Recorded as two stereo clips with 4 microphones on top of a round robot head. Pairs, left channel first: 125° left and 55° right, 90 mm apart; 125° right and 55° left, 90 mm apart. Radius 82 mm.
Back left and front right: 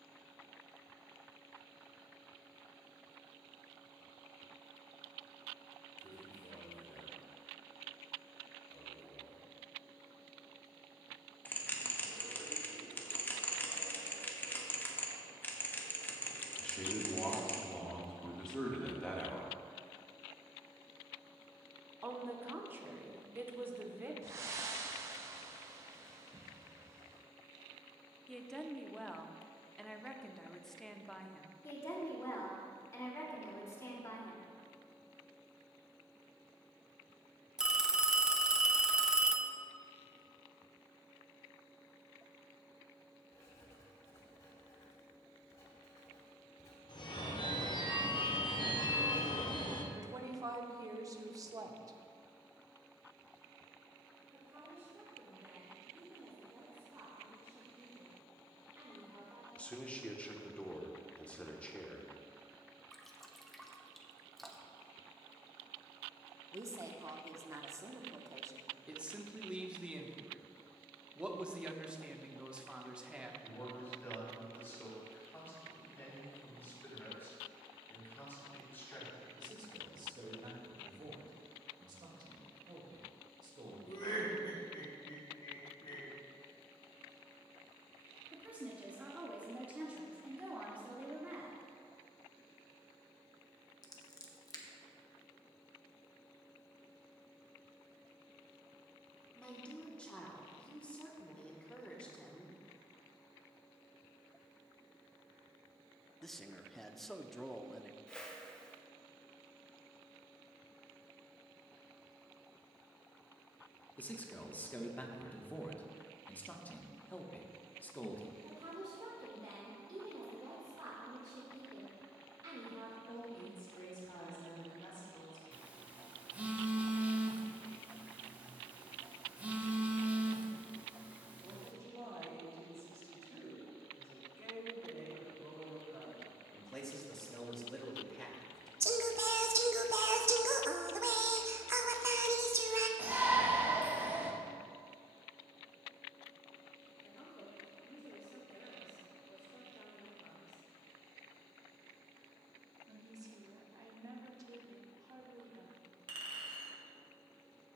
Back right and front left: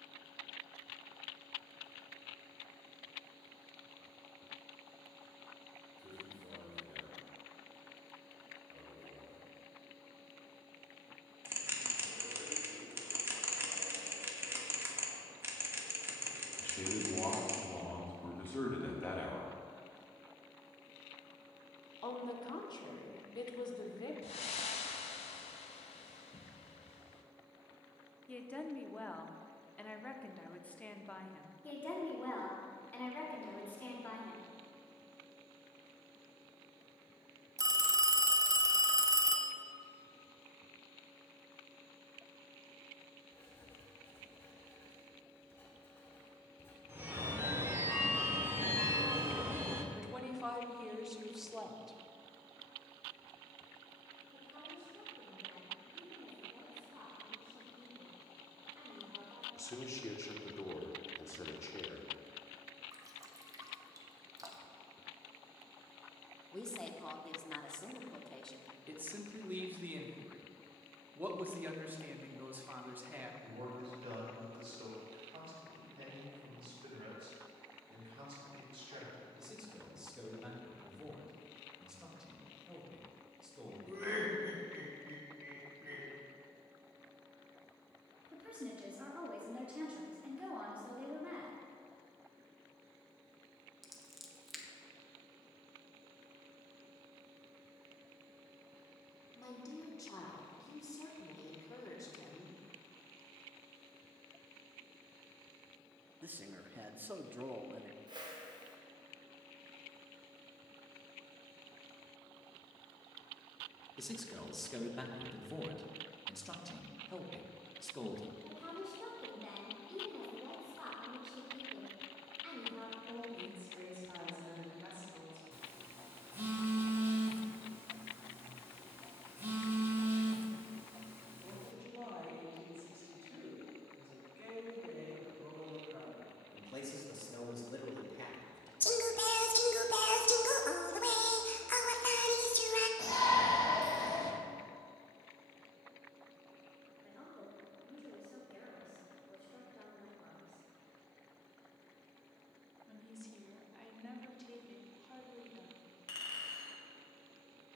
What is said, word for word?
Shaded walks and lawns were deserted at that hour. On the contrary, it was the very. He had done me well, and I reckoned I would stand by him. He had done me well, and I reckoned I would stand by him. As soon as she had shut the door and set a chair, we say Paul gives not a single quotation. It simply leaves the inquiry. What was the understanding those fathers had? What was done with the soul constantly penning from the spinnerets and constantly extracting the sixpence that were not before, and something holy, stolen. The personages are always in their tantrums and go on as though they were mad. My dear child, you certainly encouraged him. The singer had so droll in it. The six girls scurried backward and forward, instructing, helping, scolding. Upon instructing them, even as the red spot on which they keep it, and not all these grace eyes are the festivals. July eighteen sixty-two was a gay day of rural America. In places the snow was literally packed. Jingle bells, jingle bells, jingle all the way. Oh, what fun it is to ride. And Uncle, usually so careless, was struck down with bugs. When he's here, I never take it hardly up.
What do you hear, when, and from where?
6.0 s a man speaking: 90° left, 2.5 m
11.4 s a bell: 80° left, 1.3 m
16.6 s a man speaking: 165° right, 1.3 m
22.0 s a woman speaking: 120° right, 1.1 m
24.2 s breathing: 115° right, 0.5 m
28.3 s a woman speaking: 165° right, 0.8 m
31.6 s a woman speaking: 175° left, 2 m
37.6 s a phone ringing: 25° left, 0.8 m
43.3 s writing: 170° left, 2.5 m
46.9 s a phone ringing: 115° left, 1.0 m
49.9 s a woman speaking: 30° right, 1.1 m
54.3 s a woman speaking: straight ahead, 1.8 m
59.6 s a man speaking: 165° right, 1.1 m
62.9 s dripping: 40° left, 1.0 m
66.5 s a woman speaking: 50° right, 1.0 m
68.9 s a man speaking: 10° left, 1.1 m
73.4 s a man speaking: 55° left, 3.5 m
79.4 s a man speaking: 25° right, 2.5 m
83.8 s laughter: 115° left, 2.5 m
88.3 s a woman speaking: straight ahead, 1.4 m
93.8 s scissors: 145° left, 1.2 m
99.3 s a woman speaking: 165° right, 1.3 m
106.2 s a man speaking: 45° left, 0.7 m
108.1 s a whoosh: 45° left, 1.1 m
114.0 s a man speaking: 155° left, 1.1 m
118.4 s a woman speaking: 25° right, 1.6 m
123.0 s a woman speaking: 120° left, 1.9 m
125.5 s a phone buzzing: 5° left, 1.1 m
131.4 s a woman speaking: 5° right, 2.5 m
136.5 s a man speaking: 155° right, 2.0 m
138.8 s singing: 80° right, 0.8 m
143.0 s a shout: 115° right, 1.5 m
147.0 s a woman speaking: 165° left, 2.0 m
152.9 s a woman speaking: 35° right, 0.9 m
156.1 s a clink: 85° right, 1.4 m